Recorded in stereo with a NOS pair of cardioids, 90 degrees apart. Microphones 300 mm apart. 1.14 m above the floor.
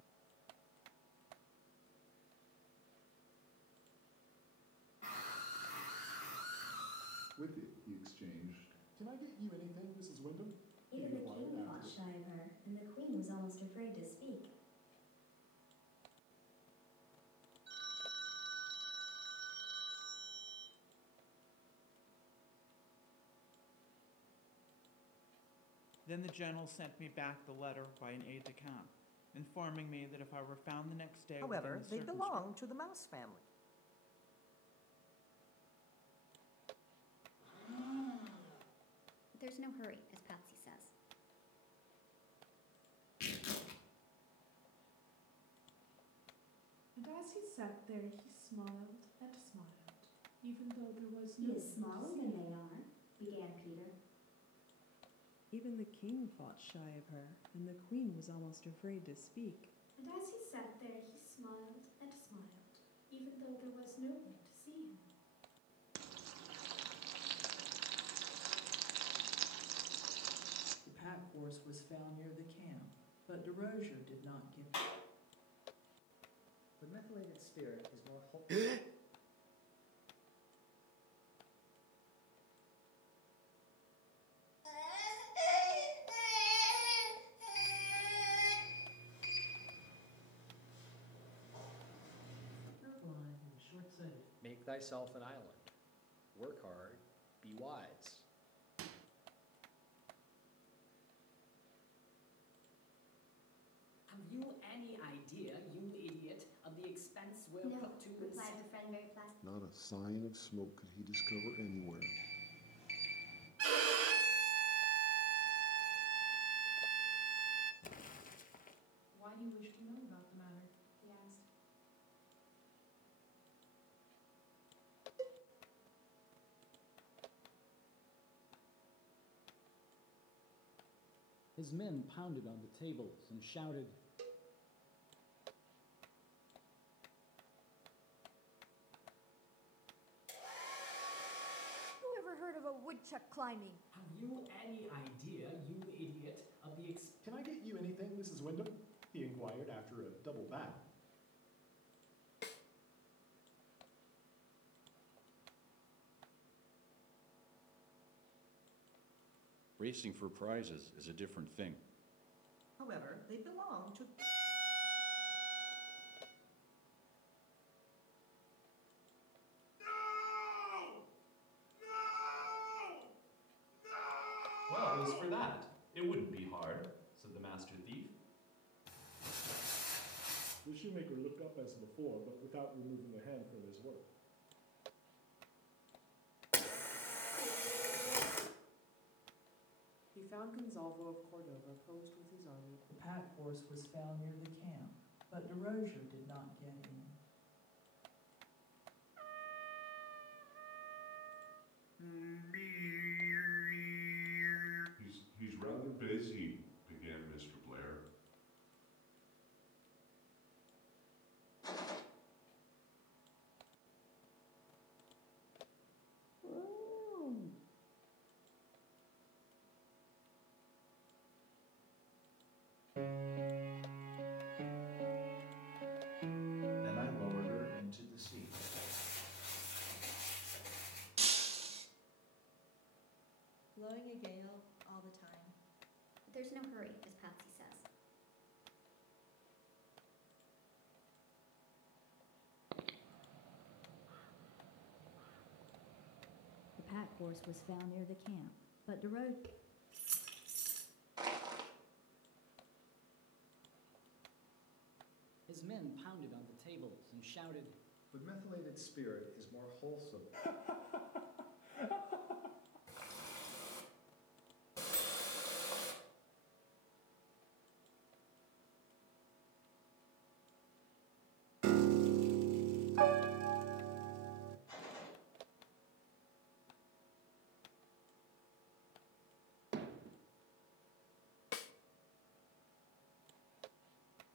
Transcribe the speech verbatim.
With it, he exchanged, "Can I get you anything, Missus Wyndham?" Even the king fought shy of her, and the queen was almost afraid to speak. Then the general sent me back the letter by an aide-de-camp, informing me that if I were found the next day... However, the they belong to the mouse family. There's no hurry, as Patsy says. And as he sat there, he smiled and smiled, even though there was no... He is smaller than they are, began Peter. Even the king fought shy of her, and the queen was almost afraid to speak. And as he sat there, he smiled and smiled, even though there was no one to see him. The pack horse was found near the camp, but DeRozier did not get it. The methylated spirit is more wholesome. Make thyself an island. Work hard. Be wise. Have you any idea, you idiot, of the expense we're no, put to... No, replied the friend very placidly. Not a sign of smoke could he discover anywhere. Why do you wish to know about the matter? He asked. His men pounded on the tables and shouted, "Who ever heard of a woodchuck climbing?" Have you any idea, you idiot, of the ex- Can I get you anything, Missus Wyndham? He inquired after a double bow. Racing for prizes is a different thing. However, they belong to... No! No! No! Well, as for that, it wouldn't be hard, said the master thief. The shoemaker looked up as before, but without removing a hand from his work. He found Gonzalo of Cordova posed with his army. The pack horse was found near the camp, but DeRozier did not get in. He's, he's rather busy, began Mister Blair. Blowing a gale all the time. There's no hurry, as Patsy says. The pack horse was found near the camp, but DeRozier... His men pounded on the tables and shouted, "The methylated spirit is more wholesome."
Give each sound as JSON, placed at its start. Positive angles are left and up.
{"t": 5.0, "sound": "a scream", "azimuth_deg": 25, "distance_m": 2.5}
{"t": 7.4, "sound": "a man speaking", "azimuth_deg": -15, "distance_m": 2.0}
{"t": 9.0, "sound": "a man speaking", "azimuth_deg": -15, "distance_m": 2.0}
{"t": 10.9, "sound": "a woman speaking", "azimuth_deg": 65, "distance_m": 6.0}
{"t": 17.7, "sound": "a phone ringing", "azimuth_deg": -40, "distance_m": 0.8}
{"t": 26.1, "sound": "a woman speaking", "azimuth_deg": 30, "distance_m": 0.6}
{"t": 31.4, "sound": "a man speaking", "azimuth_deg": 10, "distance_m": 0.6}
{"t": 37.4, "sound": "a blender", "azimuth_deg": 15, "distance_m": 5.0}
{"t": 39.3, "sound": "a woman speaking", "azimuth_deg": 30, "distance_m": 1.0}
{"t": 43.2, "sound": "tearing paper", "azimuth_deg": 65, "distance_m": 1.5}
{"t": 47.0, "sound": "a woman speaking", "azimuth_deg": -70, "distance_m": 1.8}
{"t": 51.4, "sound": "a woman speaking", "azimuth_deg": 55, "distance_m": 4.5}
{"t": 55.5, "sound": "a woman speaking", "azimuth_deg": 25, "distance_m": 0.6}
{"t": 60.0, "sound": "a woman speaking", "azimuth_deg": 55, "distance_m": 4.5}
{"t": 66.0, "sound": "frying", "azimuth_deg": -65, "distance_m": 0.7}
{"t": 70.9, "sound": "a woman speaking", "azimuth_deg": 45, "distance_m": 2.0}
{"t": 74.7, "sound": "a clap", "azimuth_deg": 70, "distance_m": 5.5}
{"t": 76.8, "sound": "a man speaking", "azimuth_deg": 45, "distance_m": 1.2}
{"t": 78.5, "sound": "a gasp", "azimuth_deg": -40, "distance_m": 0.8}
{"t": 84.7, "sound": "a baby crying", "azimuth_deg": 25, "distance_m": 2.5}
{"t": 87.5, "sound": "a sliding door", "azimuth_deg": 40, "distance_m": 5.0}
{"t": 92.8, "sound": "a woman speaking", "azimuth_deg": 55, "distance_m": 3.5}
{"t": 94.4, "sound": "a man speaking", "azimuth_deg": 0, "distance_m": 1.3}
{"t": 98.8, "sound": "a microwave", "azimuth_deg": -50, "distance_m": 0.6}
{"t": 104.1, "sound": "a man speaking", "azimuth_deg": 50, "distance_m": 2.5}
{"t": 107.6, "sound": "a woman speaking", "azimuth_deg": 55, "distance_m": 2.5}
{"t": 109.4, "sound": "a man speaking", "azimuth_deg": 15, "distance_m": 0.6}
{"t": 111.1, "sound": "a sliding door", "azimuth_deg": 20, "distance_m": 5.5}
{"t": 113.6, "sound": "a violin", "azimuth_deg": -50, "distance_m": 1.2}
{"t": 117.8, "sound": "an explosion", "azimuth_deg": 30, "distance_m": 0.7}
{"t": 119.1, "sound": "a woman speaking", "azimuth_deg": 60, "distance_m": 4.0}
{"t": 125.2, "sound": "a cowbell", "azimuth_deg": -10, "distance_m": 0.7}
{"t": 131.6, "sound": "a man speaking", "azimuth_deg": 15, "distance_m": 0.6}
{"t": 134.2, "sound": "a cowbell", "azimuth_deg": -60, "distance_m": 1.0}
{"t": 140.3, "sound": "a hair dryer", "azimuth_deg": 40, "distance_m": 4.5}
{"t": 142.0, "sound": "a woman speaking", "azimuth_deg": -10, "distance_m": 0.6}
{"t": 143.9, "sound": "a man speaking", "azimuth_deg": 5, "distance_m": 4.5}
{"t": 147.2, "sound": "a man speaking", "azimuth_deg": 5, "distance_m": 2.5}
{"t": 152.4, "sound": "a snare drum", "azimuth_deg": 35, "distance_m": 0.8}
{"t": 159.8, "sound": "a man speaking", "azimuth_deg": -30, "distance_m": 0.6}
{"t": 162.8, "sound": "a man speaking", "azimuth_deg": -45, "distance_m": 1.5}
{"t": 164.2, "sound": "a violin", "azimuth_deg": -30, "distance_m": 1.4}
{"t": 169.8, "sound": "a scream", "azimuth_deg": 60, "distance_m": 3.0}
{"t": 174.7, "sound": "a man speaking", "azimuth_deg": 20, "distance_m": 5.5}
{"t": 178.9, "sound": "crumpling", "azimuth_deg": 35, "distance_m": 4.0}
{"t": 180.6, "sound": "a man speaking", "azimuth_deg": -35, "distance_m": 1.3}
{"t": 186.5, "sound": "a camera shutter", "azimuth_deg": 10, "distance_m": 1.8}
{"t": 190.2, "sound": "a woman speaking", "azimuth_deg": 10, "distance_m": 2.0}
{"t": 192.9, "sound": "a woman speaking", "azimuth_deg": 10, "distance_m": 4.0}
{"t": 199.2, "sound": "a trumpet", "azimuth_deg": -45, "distance_m": 0.6}
{"t": 202.0, "sound": "singing", "azimuth_deg": 45, "distance_m": 1.1}
{"t": 205.0, "sound": "a man speaking", "azimuth_deg": 70, "distance_m": 6.0}
{"t": 211.6, "sound": "a gunshot", "azimuth_deg": 15, "distance_m": 1.0}
{"t": 216.4, "sound": "a cat meowing", "azimuth_deg": 20, "distance_m": 1.0}
{"t": 223.0, "sound": "a piano", "azimuth_deg": -30, "distance_m": 0.8}
{"t": 226.8, "sound": "a man speaking", "azimuth_deg": 5, "distance_m": 3.5}
{"t": 228.2, "sound": "crumpling", "azimuth_deg": 35, "distance_m": 3.5}
{"t": 231.2, "sound": "breaking glass", "azimuth_deg": -20, "distance_m": 1.1}
{"t": 233.8, "sound": "a woman speaking", "azimuth_deg": 35, "distance_m": 1.6}
{"t": 236.3, "sound": "a woman speaking", "azimuth_deg": -35, "distance_m": 2.5}
{"t": 242.7, "sound": "breathing", "azimuth_deg": -70, "distance_m": 0.6}
{"t": 246.8, "sound": "a woman speaking", "azimuth_deg": 55, "distance_m": 0.6}
{"t": 249.4, "sound": "keys jangling", "azimuth_deg": -60, "distance_m": 2.0}
{"t": 251.2, "sound": "crushing", "azimuth_deg": -15, "distance_m": 1.7}
{"t": 255.5, "sound": "a man speaking", "azimuth_deg": -65, "distance_m": 1.1}
{"t": 258.1, "sound": "a man speaking", "azimuth_deg": 50, "distance_m": 1.7}
{"t": 260.3, "sound": "laughter", "azimuth_deg": 25, "distance_m": 0.8}
{"t": 262.9, "sound": "a running tap", "azimuth_deg": 10, "distance_m": 3.5}
{"t": 264.9, "sound": "a microwave", "azimuth_deg": 10, "distance_m": 3.0}
{"t": 271.6, "sound": "a piano", "azimuth_deg": -65, "distance_m": 0.7}
{"t": 274.7, "sound": "a gunshot", "azimuth_deg": 15, "distance_m": 4.5}
{"t": 279.7, "sound": "hammering", "azimuth_deg": -40, "distance_m": 0.9}
{"t": 281.5, "sound": "a snare drum", "azimuth_deg": 50, "distance_m": 0.6}